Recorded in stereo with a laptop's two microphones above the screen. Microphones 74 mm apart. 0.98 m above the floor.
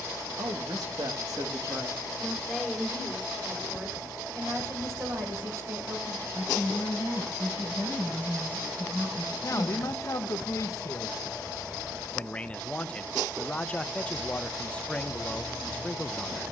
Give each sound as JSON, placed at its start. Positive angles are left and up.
{"t": 0.4, "sound": "a woman speaking", "side_deg": -60, "distance_m": 1.6}
{"t": 2.2, "sound": "a woman speaking", "side_deg": -15, "distance_m": 4.5}
{"t": 4.3, "sound": "a woman speaking", "side_deg": -40, "distance_m": 5.0}
{"t": 6.3, "sound": "a woman speaking", "side_deg": -60, "distance_m": 9.5}
{"t": 9.4, "sound": "a man speaking", "side_deg": 45, "distance_m": 1.3}
{"t": 12.2, "sound": "a man speaking", "side_deg": 15, "distance_m": 0.6}